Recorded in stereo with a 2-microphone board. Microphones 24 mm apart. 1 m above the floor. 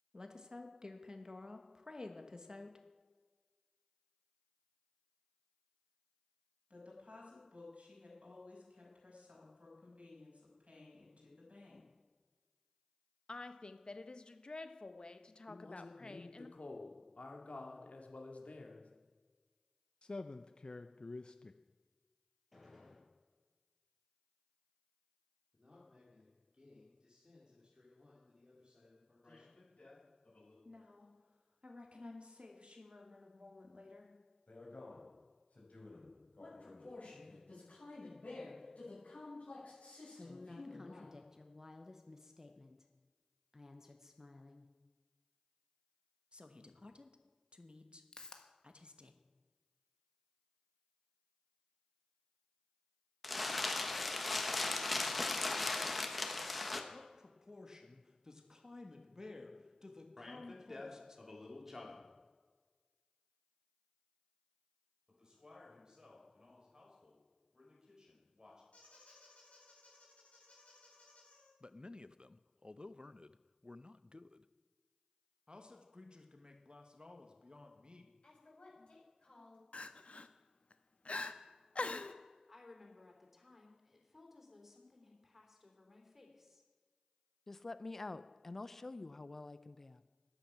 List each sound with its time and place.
0.1 s a woman speaking: 35° right (ahead or behind), 1.4 m
6.7 s a woman speaking: 70° right (ahead or behind), 5 m
13.3 s a woman speaking: 40° left (ahead or behind), 0.9 m
15.5 s a man speaking: 85° left, 2 m
20.0 s a man speaking: 45° left (ahead or behind), 0.5 m
22.5 s a gunshot: centre (ahead or behind), 5.5 m
25.5 s a man speaking: 35° right (ahead or behind), 3 m
29.2 s a man speaking: 80° left, 7 m
30.6 s a woman speaking: 55° right (ahead or behind), 2.5 m
34.5 s a man speaking: 85° left, 6 m
36.4 s a man speaking: 80° left, 7 m
40.2 s a woman speaking: 20° right (ahead or behind), 0.9 m
46.3 s a woman speaking: 50° right (ahead or behind), 1.2 m
48.1 s a pop: 30° left (ahead or behind), 1.3 m
53.2 s crumpling: centre (ahead or behind), 1.2 m
56.9 s a man speaking: 30° right (ahead or behind), 1.4 m
60.2 s a man speaking: 15° right (ahead or behind), 3 m
65.1 s a man speaking: 35° right (ahead or behind), 5.5 m
68.7 s a squeak: 65° left (ahead or behind), 7.5 m
71.6 s a man speaking: 45° right (ahead or behind), 0.5 m
75.5 s a man speaking: 40° right (ahead or behind), 1.2 m
78.2 s a woman speaking: 55° left (ahead or behind), 5.5 m
79.7 s crying: 65° left (ahead or behind), 0.7 m
82.5 s a woman speaking: 5° right (ahead or behind), 3 m
87.5 s a woman speaking: 15° left (ahead or behind), 0.5 m